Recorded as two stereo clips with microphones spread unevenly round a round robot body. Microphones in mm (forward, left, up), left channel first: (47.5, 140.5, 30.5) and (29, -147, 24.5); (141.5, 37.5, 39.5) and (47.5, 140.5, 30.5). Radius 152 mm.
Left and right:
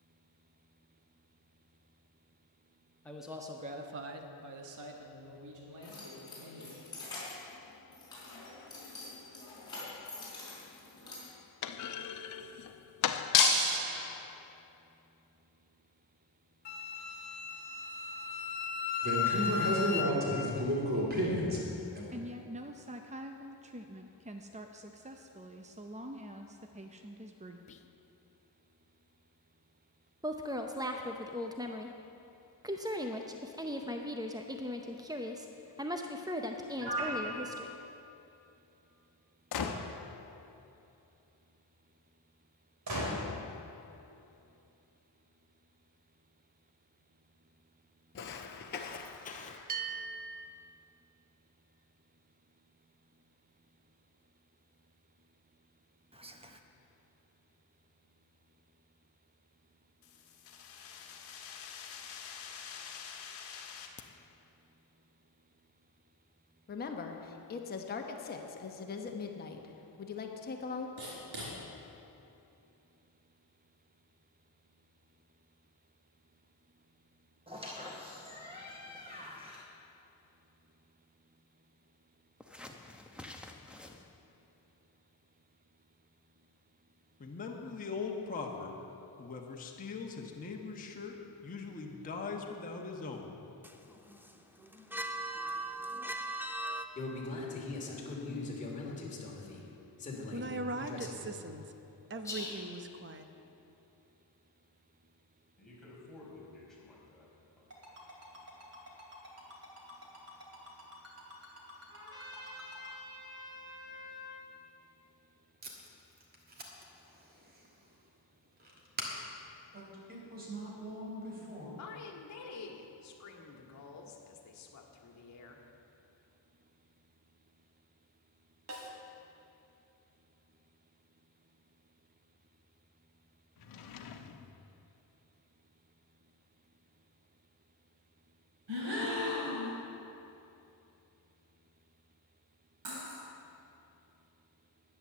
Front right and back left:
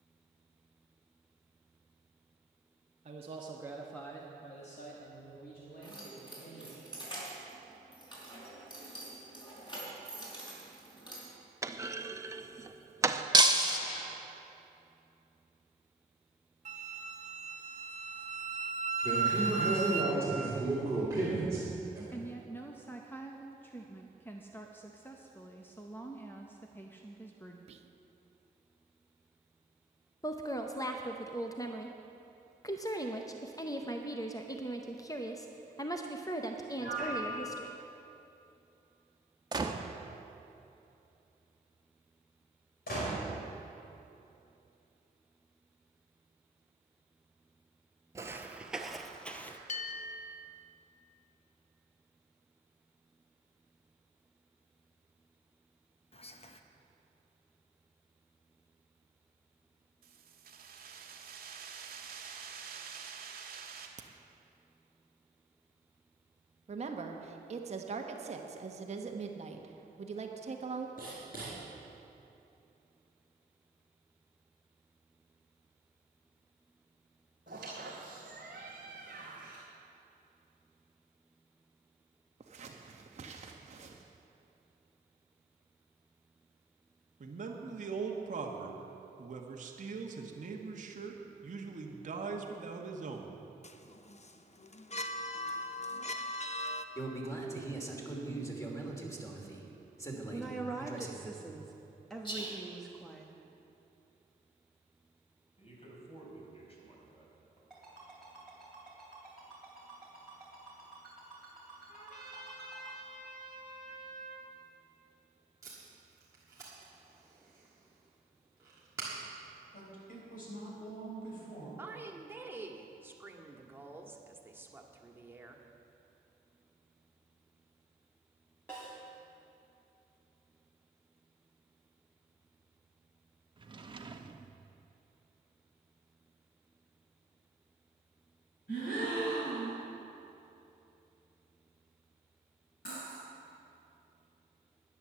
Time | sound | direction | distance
3.0 | a man speaking | 170° left | 1.1 m
5.8 | keys jangling | 10° left | 5 m
11.6 | a clunk | 65° left | 0.8 m
13.3 | breaking glass | 70° left | 1.0 m
16.6 | a flute | 140° left | 1.4 m
19.0 | a man speaking | 150° right | 2.5 m
22.1 | a woman speaking | 110° right | 0.5 m
27.7 | whispering | 150° left | 0.5 m
30.2 | a woman speaking | 45° right | 0.6 m
36.8 | a piano | 110° right | 2.5 m
39.5 | a gunshot | 70° left | 1.2 m
42.9 | a gunshot | 65° right | 3.5 m
48.1 | footsteps | 70° left | 0.9 m
49.7 | a bell | 40° right | 0.6 m
56.1 | whispering | 35° right | 1.0 m
60.0 | keys jangling | 135° left | 1.3 m
64.0 | a crack | 150° left | 0.6 m
66.7 | a woman speaking | 140° left | 1.1 m
71.0 | writing | 110° right | 4 m
77.5 | a squeak | 165° right | 2 m
82.4 | scissors | straight behind | 0.5 m
87.2 | a man speaking | 150° left | 1.1 m
93.6 | a chime | 10° right | 0.6 m
97.0 | a man speaking | 20° left | 3 m
100.3 | a woman speaking | 140° right | 0.6 m
102.2 | whispering | 5° left | 3.5 m
105.6 | a man speaking | straight ahead | 4.5 m
107.7 | a ringtone | 140° right | 2.5 m
111.9 | a trumpet | 20° right | 3.5 m
115.6 | tape being pulled | 155° right | 1.4 m
119.7 | a woman speaking | 35° right | 4 m
121.8 | a woman speaking | 60° left | 1.7 m
128.7 | a snare drum | 130° right | 1.6 m
133.6 | a drawer | 75° left | 0.9 m
138.7 | a gasp | 100° right | 2.5 m
142.8 | cutlery clinking | 75° right | 3.5 m